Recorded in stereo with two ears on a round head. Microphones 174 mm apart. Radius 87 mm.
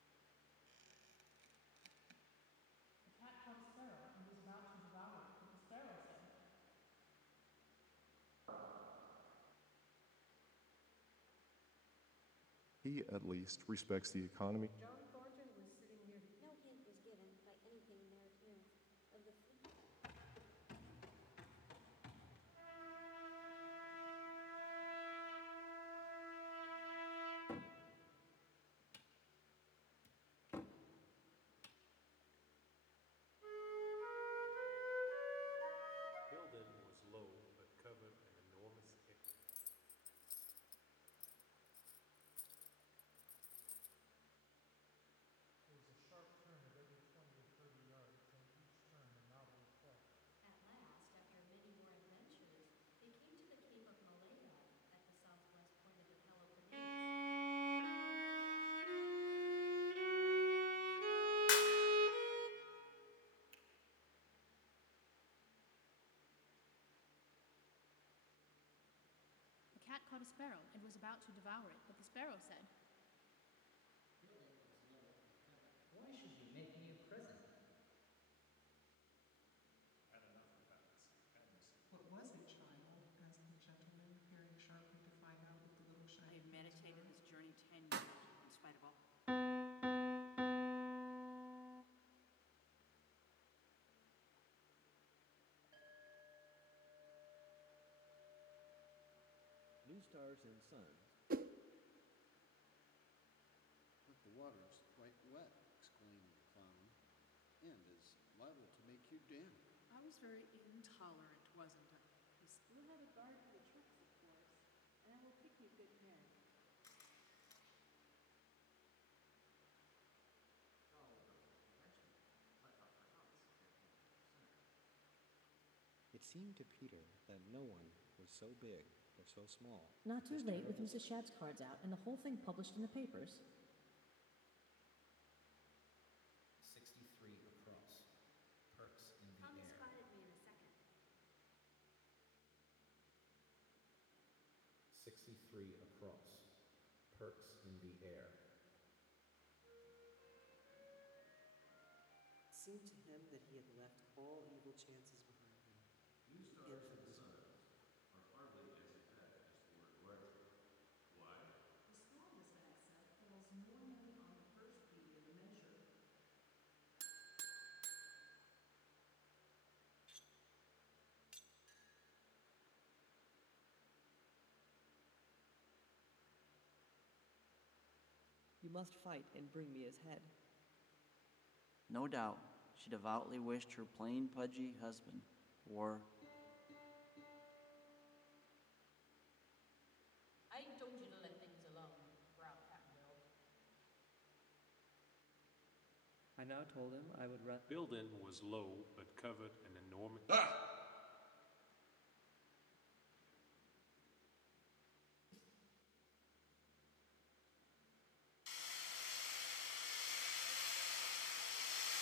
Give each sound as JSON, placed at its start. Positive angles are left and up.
{"t": 0.7, "sound": "a squeak", "side_deg": -65, "distance_m": 1.4}
{"t": 3.1, "sound": "a woman speaking", "side_deg": 35, "distance_m": 4.5}
{"t": 8.5, "sound": "an explosion", "side_deg": -45, "distance_m": 0.7}
{"t": 12.8, "sound": "a man speaking", "side_deg": -15, "distance_m": 0.5}
{"t": 14.8, "sound": "a woman speaking", "side_deg": 10, "distance_m": 4.5}
{"t": 16.4, "sound": "a woman speaking", "side_deg": 25, "distance_m": 3.0}
{"t": 19.6, "sound": "running footsteps", "side_deg": 30, "distance_m": 5.0}
{"t": 22.5, "sound": "a trumpet", "side_deg": -35, "distance_m": 5.5}
{"t": 27.5, "sound": "a cupboard door", "side_deg": 10, "distance_m": 1.0}
{"t": 33.4, "sound": "a flute", "side_deg": 5, "distance_m": 5.5}
{"t": 36.3, "sound": "a man speaking", "side_deg": -15, "distance_m": 3.0}
{"t": 39.2, "sound": "keys jangling", "side_deg": 20, "distance_m": 0.7}
{"t": 45.7, "sound": "a man speaking", "side_deg": -20, "distance_m": 3.5}
{"t": 50.4, "sound": "a woman speaking", "side_deg": 75, "distance_m": 5.0}
{"t": 56.7, "sound": "a violin", "side_deg": -45, "distance_m": 2.0}
{"t": 61.5, "sound": "a clap", "side_deg": 60, "distance_m": 2.5}
{"t": 63.5, "sound": "a finger snap", "side_deg": -35, "distance_m": 2.5}
{"t": 69.8, "sound": "a woman speaking", "side_deg": 45, "distance_m": 1.1}
{"t": 74.2, "sound": "a man speaking", "side_deg": -55, "distance_m": 7.0}
{"t": 75.9, "sound": "a man speaking", "side_deg": 55, "distance_m": 3.5}
{"t": 80.0, "sound": "a man speaking", "side_deg": 50, "distance_m": 5.5}
{"t": 81.9, "sound": "a woman speaking", "side_deg": 80, "distance_m": 5.0}
{"t": 86.3, "sound": "a woman speaking", "side_deg": 70, "distance_m": 1.8}
{"t": 87.9, "sound": "a pop", "side_deg": -55, "distance_m": 0.9}
{"t": 89.3, "sound": "a piano", "side_deg": -10, "distance_m": 0.8}
{"t": 95.7, "sound": "a clink", "side_deg": -20, "distance_m": 8.5}
{"t": 99.8, "sound": "a man speaking", "side_deg": -30, "distance_m": 0.7}
{"t": 101.3, "sound": "a whoosh", "side_deg": -45, "distance_m": 0.6}
{"t": 104.1, "sound": "a man speaking", "side_deg": 45, "distance_m": 1.3}
{"t": 109.9, "sound": "a woman speaking", "side_deg": 75, "distance_m": 1.6}
{"t": 112.7, "sound": "a woman speaking", "side_deg": -40, "distance_m": 2.0}
{"t": 116.8, "sound": "a camera shutter", "side_deg": 20, "distance_m": 5.0}
{"t": 120.9, "sound": "a man speaking", "side_deg": 5, "distance_m": 8.0}
{"t": 126.1, "sound": "a man speaking", "side_deg": -30, "distance_m": 0.6}
{"t": 130.1, "sound": "a woman speaking", "side_deg": -25, "distance_m": 0.9}
{"t": 136.6, "sound": "a man speaking", "side_deg": 80, "distance_m": 4.0}
{"t": 139.4, "sound": "a woman speaking", "side_deg": 65, "distance_m": 3.0}
{"t": 144.9, "sound": "a man speaking", "side_deg": -15, "distance_m": 2.0}
{"t": 149.6, "sound": "a flute", "side_deg": -50, "distance_m": 5.5}
{"t": 152.5, "sound": "a man speaking", "side_deg": -30, "distance_m": 1.7}
{"t": 156.2, "sound": "a man speaking", "side_deg": 80, "distance_m": 8.5}
{"t": 161.9, "sound": "a woman speaking", "side_deg": 85, "distance_m": 9.0}
{"t": 167.0, "sound": "a buzzer", "side_deg": -65, "distance_m": 1.5}
{"t": 170.1, "sound": "cutlery clinking", "side_deg": -5, "distance_m": 1.3}
{"t": 171.7, "sound": "a clink", "side_deg": 0, "distance_m": 10.0}
{"t": 178.6, "sound": "a man speaking", "side_deg": -35, "distance_m": 0.7}
{"t": 181.9, "sound": "a man speaking", "side_deg": 0, "distance_m": 0.7}
{"t": 186.2, "sound": "a piano", "side_deg": 25, "distance_m": 7.5}
{"t": 190.5, "sound": "a woman speaking", "side_deg": 20, "distance_m": 4.0}
{"t": 196.4, "sound": "a man speaking", "side_deg": -40, "distance_m": 1.0}
{"t": 197.7, "sound": "a man speaking", "side_deg": 0, "distance_m": 1.3}
{"t": 200.3, "sound": "a shout", "side_deg": -45, "distance_m": 1.1}
{"t": 205.3, "sound": "a snare drum", "side_deg": 85, "distance_m": 7.5}
{"t": 208.5, "sound": "hammering", "side_deg": 65, "distance_m": 3.5}